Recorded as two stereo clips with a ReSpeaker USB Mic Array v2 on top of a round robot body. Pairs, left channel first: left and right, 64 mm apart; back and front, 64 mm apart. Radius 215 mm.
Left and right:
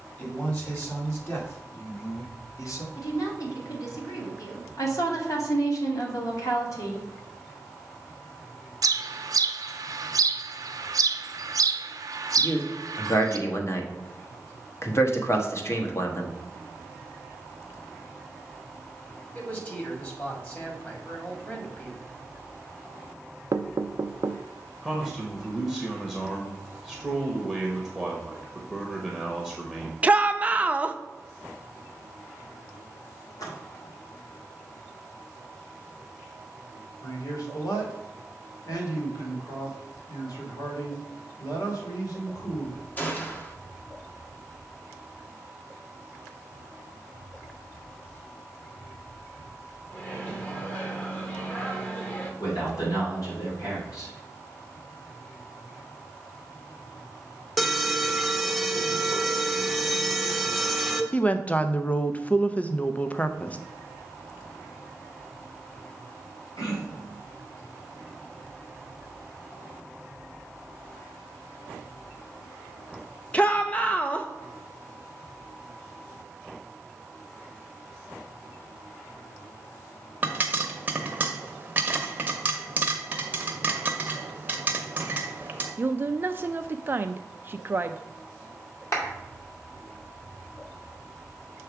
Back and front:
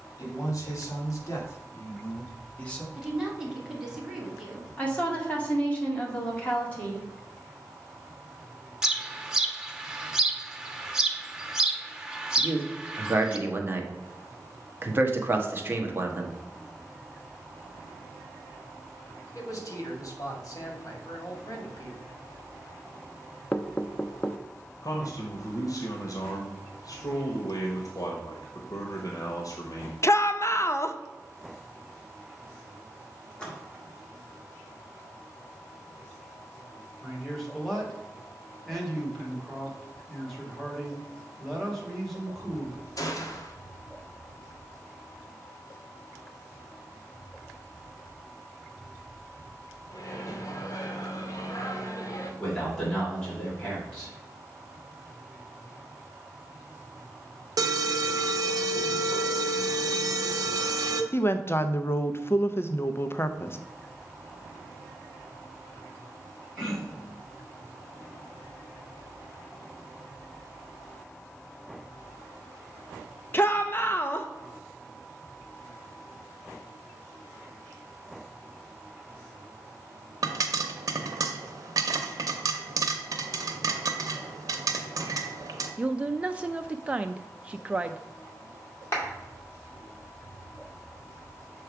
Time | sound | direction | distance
0.2 | a man speaking | 145° left | 2.5 m
3.0 | a woman speaking | 75° left | 2.5 m
4.8 | a woman speaking | 110° left | 2 m
8.8 | a bird | 80° right | 0.7 m
12.4 | a man speaking | 50° left | 1.3 m
19.3 | a man speaking | 150° left | 2 m
23.5 | knocking | 110° right | 0.6 m
24.8 | a man speaking | 170° left | 1.4 m
30.0 | a shout | 150° right | 0.8 m
33.3 | a splash | 105° left | 2.0 m
37.0 | a man speaking | 95° left | 2 m
43.0 | a gunshot | 155° left | 1.1 m
49.9 | a microwave | 155° left | 1.4 m
52.4 | a man speaking | 105° left | 3 m
57.6 | an alarm | straight ahead | 0.8 m
61.1 | a woman speaking | 150° left | 0.6 m
66.6 | throat clearing | 100° left | 2.5 m
73.3 | a shout | 145° left | 0.7 m
80.2 | a pop | 30° right | 0.7 m
85.8 | a woman speaking | 60° right | 0.6 m
88.9 | a clap | 135° left | 2.5 m